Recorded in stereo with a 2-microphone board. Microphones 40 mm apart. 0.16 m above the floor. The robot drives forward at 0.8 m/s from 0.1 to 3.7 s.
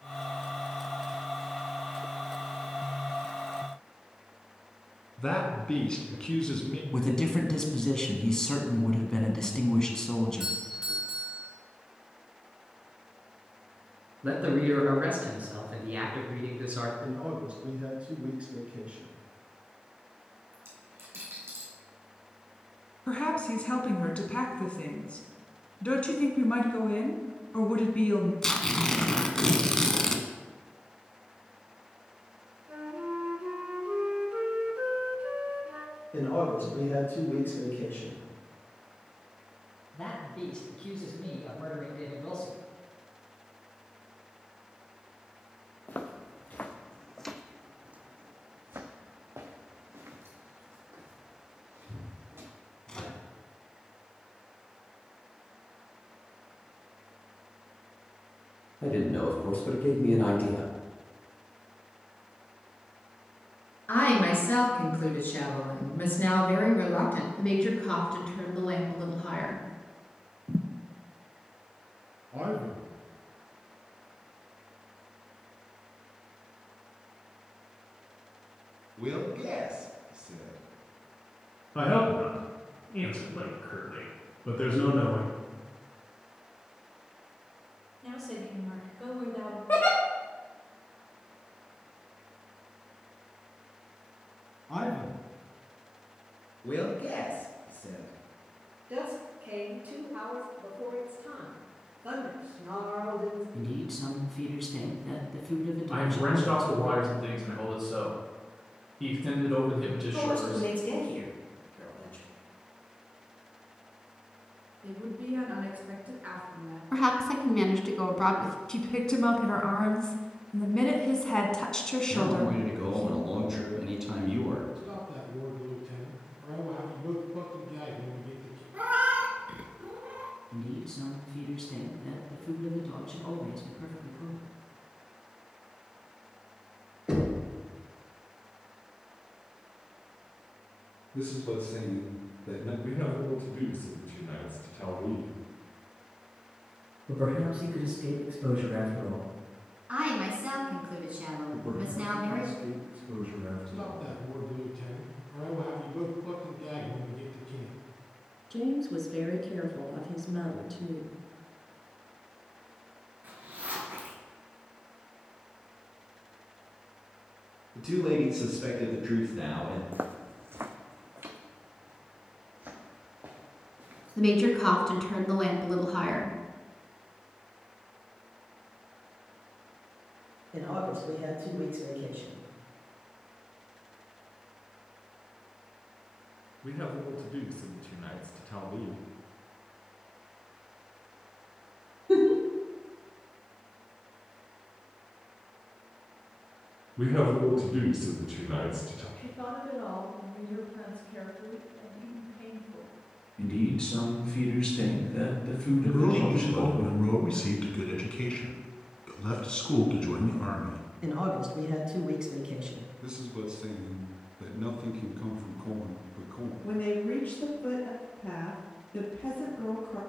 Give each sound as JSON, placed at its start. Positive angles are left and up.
{"t": 5.2, "sound": "a man speaking", "side_deg": 20, "distance_m": 1.3}
{"t": 6.9, "sound": "a man speaking", "side_deg": 15, "distance_m": 1.0}
{"t": 10.4, "sound": "a doorbell", "side_deg": -15, "distance_m": 2.5}
{"t": 14.2, "sound": "a man speaking", "side_deg": -45, "distance_m": 2.0}
{"t": 17.0, "sound": "a man speaking", "side_deg": -30, "distance_m": 2.5}
{"t": 20.5, "sound": "a dropped coin", "side_deg": -85, "distance_m": 3.0}
{"t": 23.1, "sound": "a woman speaking", "side_deg": 30, "distance_m": 1.3}
{"t": 28.4, "sound": "tearing paper", "side_deg": 15, "distance_m": 0.9}
{"t": 32.7, "sound": "a flute", "side_deg": -35, "distance_m": 0.9}
{"t": 36.1, "sound": "a man speaking", "side_deg": 60, "distance_m": 4.0}
{"t": 39.9, "sound": "a man speaking", "side_deg": 25, "distance_m": 1.5}
{"t": 45.9, "sound": "footsteps", "side_deg": 50, "distance_m": 1.2}
{"t": 52.9, "sound": "a microwave", "side_deg": 20, "distance_m": 1.2}
{"t": 58.8, "sound": "a man speaking", "side_deg": 45, "distance_m": 2.5}
{"t": 63.9, "sound": "a woman speaking", "side_deg": 55, "distance_m": 2.0}
{"t": 67.4, "sound": "a woman speaking", "side_deg": 25, "distance_m": 2.0}
{"t": 70.5, "sound": "a thud", "side_deg": -60, "distance_m": 0.6}
{"t": 72.3, "sound": "a man speaking", "side_deg": -55, "distance_m": 2.0}
{"t": 79.0, "sound": "a man speaking", "side_deg": -25, "distance_m": 1.8}
{"t": 81.8, "sound": "a woman speaking", "side_deg": 35, "distance_m": 1.5}
{"t": 88.0, "sound": "a woman speaking", "side_deg": 0, "distance_m": 3.5}
{"t": 89.7, "sound": "a giggle", "side_deg": 65, "distance_m": 2.5}
{"t": 94.7, "sound": "a man speaking", "side_deg": 10, "distance_m": 1.0}
{"t": 96.6, "sound": "a man speaking", "side_deg": 50, "distance_m": 1.7}
{"t": 98.9, "sound": "a woman speaking", "side_deg": -45, "distance_m": 2.5}
{"t": 103.5, "sound": "a man speaking", "side_deg": 5, "distance_m": 1.3}
{"t": 105.9, "sound": "a man speaking", "side_deg": 5, "distance_m": 3.0}
{"t": 110.1, "sound": "a man speaking", "side_deg": 45, "distance_m": 4.0}
{"t": 114.8, "sound": "a woman speaking", "side_deg": -40, "distance_m": 2.0}
{"t": 116.9, "sound": "a woman speaking", "side_deg": 10, "distance_m": 1.1}
{"t": 118.7, "sound": "a woman speaking", "side_deg": 20, "distance_m": 1.2}
{"t": 122.1, "sound": "a man speaking", "side_deg": -10, "distance_m": 1.7}
{"t": 124.8, "sound": "a man speaking", "side_deg": -15, "distance_m": 2.0}
{"t": 128.7, "sound": "a cat meowing", "side_deg": -45, "distance_m": 0.9}
{"t": 130.5, "sound": "a man speaking", "side_deg": 15, "distance_m": 1.4}
{"t": 137.1, "sound": "knocking", "side_deg": -15, "distance_m": 2.5}
{"t": 141.1, "sound": "a man speaking", "side_deg": 50, "distance_m": 3.5}
{"t": 142.8, "sound": "a man speaking", "side_deg": 55, "distance_m": 3.0}
{"t": 147.1, "sound": "a man speaking", "side_deg": -45, "distance_m": 2.5}
{"t": 149.9, "sound": "a woman speaking", "side_deg": -35, "distance_m": 1.5}
{"t": 151.5, "sound": "a man speaking", "side_deg": -40, "distance_m": 3.0}
{"t": 153.7, "sound": "a man speaking", "side_deg": 15, "distance_m": 1.5}
{"t": 158.5, "sound": "a woman speaking", "side_deg": 5, "distance_m": 1.8}
{"t": 163.2, "sound": "a zipper", "side_deg": -55, "distance_m": 2.0}
{"t": 167.8, "sound": "a man speaking", "side_deg": -15, "distance_m": 1.8}
{"t": 169.9, "sound": "footsteps", "side_deg": -50, "distance_m": 0.6}
{"t": 174.2, "sound": "a woman speaking", "side_deg": 10, "distance_m": 1.5}
{"t": 180.5, "sound": "a man speaking", "side_deg": -65, "distance_m": 4.0}
{"t": 186.6, "sound": "a man speaking", "side_deg": 35, "distance_m": 1.5}
{"t": 192.1, "sound": "a giggle", "side_deg": -20, "distance_m": 2.5}
{"t": 197.0, "sound": "a man speaking", "side_deg": -10, "distance_m": 2.0}
{"t": 199.2, "sound": "a woman speaking", "side_deg": 35, "distance_m": 2.0}
{"t": 203.4, "sound": "a man speaking", "side_deg": 25, "distance_m": 3.0}
{"t": 205.8, "sound": "a man speaking", "side_deg": 25, "distance_m": 1.6}
{"t": 211.0, "sound": "a man speaking", "side_deg": -20, "distance_m": 1.0}
{"t": 213.0, "sound": "a man speaking", "side_deg": -25, "distance_m": 1.5}
{"t": 216.6, "sound": "a woman speaking", "side_deg": 50, "distance_m": 3.5}